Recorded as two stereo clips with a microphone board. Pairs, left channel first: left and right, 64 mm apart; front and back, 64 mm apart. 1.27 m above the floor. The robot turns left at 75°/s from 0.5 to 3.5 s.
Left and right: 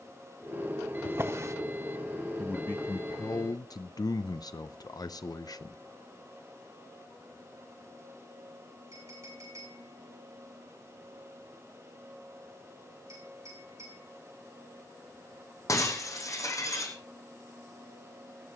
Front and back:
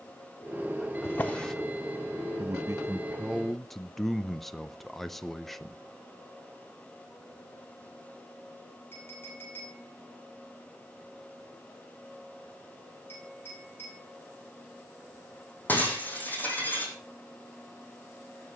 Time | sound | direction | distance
1.0 | a drawer | 45° right | 1.1 m
2.4 | a man speaking | 170° left | 0.5 m
8.9 | a clink | 55° right | 7.5 m
15.7 | breaking glass | 65° left | 3 m